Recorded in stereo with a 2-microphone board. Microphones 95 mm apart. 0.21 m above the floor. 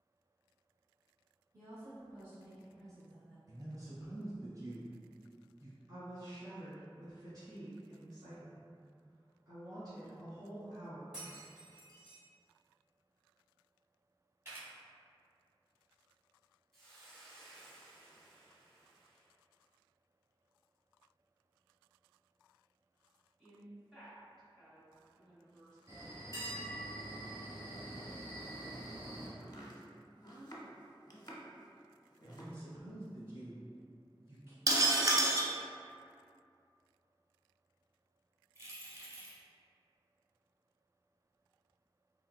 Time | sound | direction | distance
1.5 | a woman speaking | 35° right (ahead or behind) | 1.3 m
3.5 | a man speaking | 35° right (ahead or behind) | 1.6 m
5.9 | a woman speaking | 40° right (ahead or behind) | 1.7 m
11.1 | breaking glass | 10° right (ahead or behind) | 1.9 m
14.4 | a camera shutter | 25° right (ahead or behind) | 1.6 m
16.7 | a hiss | centre (ahead or behind) | 1.8 m
23.4 | a woman speaking | 5° left (ahead or behind) | 1.3 m
25.9 | a bell | 35° right (ahead or behind) | 1.4 m
29.4 | chopping | 45° left (ahead or behind) | 0.6 m
32.2 | a man speaking | 25° right (ahead or behind) | 1.4 m
34.7 | breaking glass | 40° right (ahead or behind) | 0.5 m
38.5 | keys jangling | 30° right (ahead or behind) | 0.9 m